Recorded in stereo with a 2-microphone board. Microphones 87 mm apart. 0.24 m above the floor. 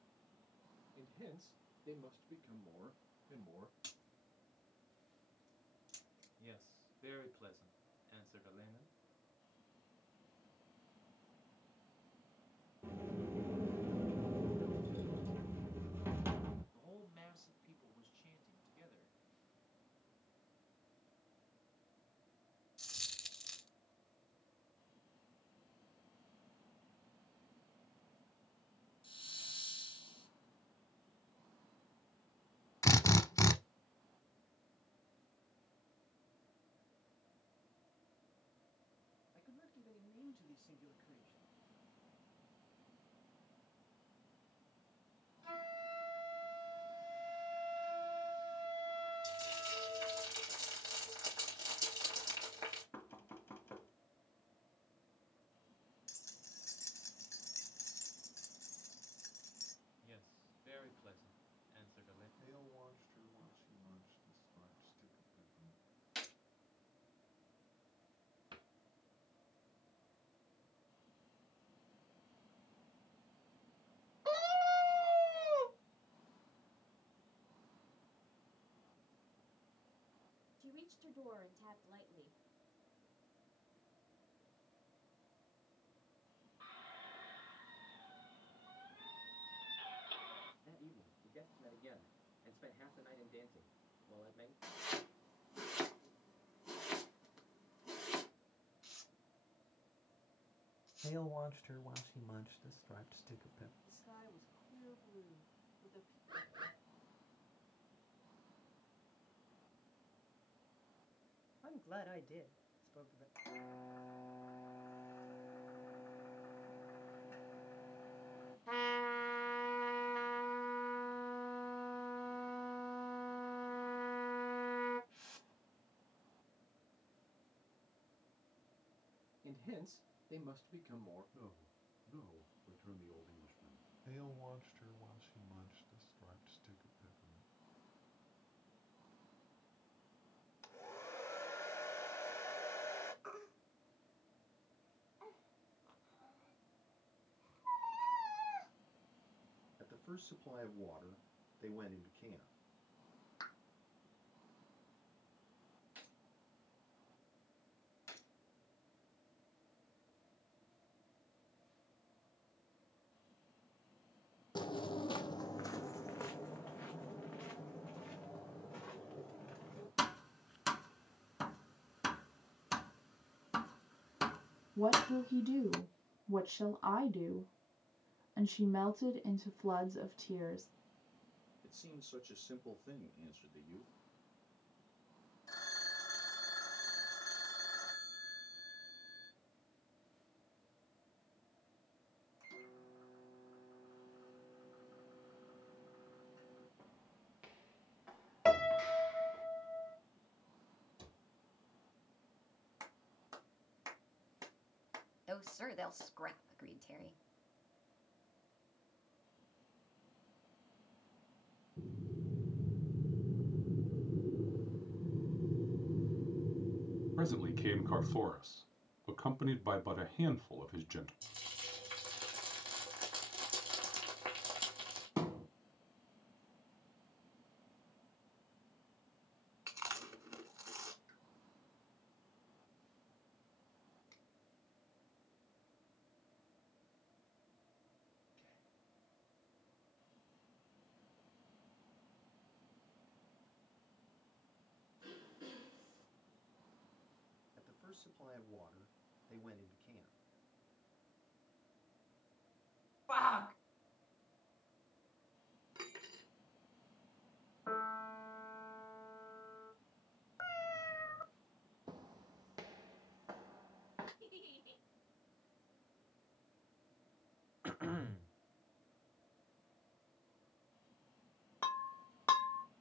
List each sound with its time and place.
0.9 s a man speaking: 55° right (ahead or behind), 3.5 m; by 3.7 s 35° right (ahead or behind), 2 m
3.8 s a crack: 50° right (ahead or behind), 4 m
6.4 s a man speaking: 30° right (ahead or behind), 2.5 m
12.8 s a sliding door: 25° right (ahead or behind), 1.1 m
16.7 s a man speaking: 5° right (ahead or behind), 2.5 m
22.8 s a dropped coin: 5° left (ahead or behind), 0.8 m
29.0 s a hiss: 80° left, 2 m
32.8 s a drill: 40° left (ahead or behind), 0.6 m
39.3 s a man speaking: 10° left (ahead or behind), 1.4 m
45.4 s a flute: 55° right (ahead or behind), 2.5 m
49.2 s frying: 45° right (ahead or behind), 4 m
52.9 s knocking: 25° left (ahead or behind), 0.8 m
56.1 s keys jangling: 35° left (ahead or behind), 0.7 m
60.0 s a man speaking: 20° right (ahead or behind), 1.6 m
62.4 s a man speaking: 35° right (ahead or behind), 1.8 m
66.2 s a gunshot: centre (ahead or behind), 1.1 m
68.5 s a cupboard door: 70° right (ahead or behind), 0.9 m
74.2 s a scream: 50° right (ahead or behind), 3 m
80.6 s a woman speaking: 40° right (ahead or behind), 1.6 m
86.6 s a squeak: 50° right (ahead or behind), 3.5 m
90.6 s a man speaking: 20° left (ahead or behind), 2.5 m
94.6 s chopping: 5° right (ahead or behind), 2 m
98.8 s tearing paper: 5° right (ahead or behind), 1.9 m
101.0 s a man speaking: 25° left (ahead or behind), 1.1 m
103.8 s a woman speaking: 20° left (ahead or behind), 1.5 m
106.3 s a bird: 60° right (ahead or behind), 1.2 m
111.6 s a man speaking: 10° left (ahead or behind), 1.0 m
113.3 s a microwave: 25° left (ahead or behind), 1.0 m
118.7 s a trumpet: 10° left (ahead or behind), 1.7 m
125.1 s a whoosh: 5° left (ahead or behind), 1.5 m
129.4 s a man speaking: 40° right (ahead or behind), 3 m
131.3 s a man speaking: 25° right (ahead or behind), 3 m
134.1 s a man speaking: 10° right (ahead or behind), 1.0 m
140.6 s a hair dryer: 30° left (ahead or behind), 0.8 m
143.2 s a baby crying: 5° right (ahead or behind), 1.6 m
149.8 s a man speaking: 25° right (ahead or behind), 3 m
153.4 s a pop: 50° left (ahead or behind), 0.8 m
155.9 s a gunshot: 20° right (ahead or behind), 1.5 m
158.1 s a gunshot: 30° left (ahead or behind), 1.1 m
164.6 s footsteps: 60° left (ahead or behind), 0.6 m; by 169.9 s 10° left (ahead or behind), 3.5 m
170.0 s tapping: centre (ahead or behind), 0.6 m
174.8 s a woman speaking: 40° right (ahead or behind), 1.6 m
181.6 s a man speaking: 35° right (ahead or behind), 3.5 m
185.5 s a phone ringing: 45° left (ahead or behind), 0.8 m
192.4 s a microwave: 45° right (ahead or behind), 1.7 m
196.8 s footsteps: 20° right (ahead or behind), 2 m; by 199.4 s centre (ahead or behind), 3.5 m
198.4 s a piano: 5° left (ahead or behind), 0.9 m
201.0 s a cupboard door: 70° right (ahead or behind), 2.5 m
202.8 s a clap: 45° right (ahead or behind), 1.5 m
205.3 s a woman speaking: 5° left (ahead or behind), 1.2 m
211.8 s breathing: 5° right (ahead or behind), 0.5 m
217.2 s a man speaking: 45° right (ahead or behind), 1.4 m
221.2 s frying: 85° right, 2 m
225.2 s a thud: 40° right (ahead or behind), 1.3 m
229.7 s chewing: 35° right (ahead or behind), 0.8 m
231.1 s a pop: 50° right (ahead or behind), 1.9 m
234.1 s a finger snap: 35° left (ahead or behind), 1.9 m
238.4 s whispering: 15° left (ahead or behind), 1.5 m
245.0 s throat clearing: 55° right (ahead or behind), 3 m
247.6 s a man speaking: 10° right (ahead or behind), 1.3 m
253.1 s a shout: 15° left (ahead or behind), 0.9 m
255.8 s cutlery clinking: 60° right (ahead or behind), 1.3 m
257.7 s a piano: 5° left (ahead or behind), 2.5 m
260.4 s a cat meowing: 40° left (ahead or behind), 0.6 m
261.9 s footsteps: 55° right (ahead or behind), 0.6 m; by 264.1 s 40° right (ahead or behind), 1.7 m
264.2 s a giggle: 40° right (ahead or behind), 2.5 m
267.6 s throat clearing: 20° right (ahead or behind), 0.6 m
271.6 s breaking glass: 25° left (ahead or behind), 1.6 m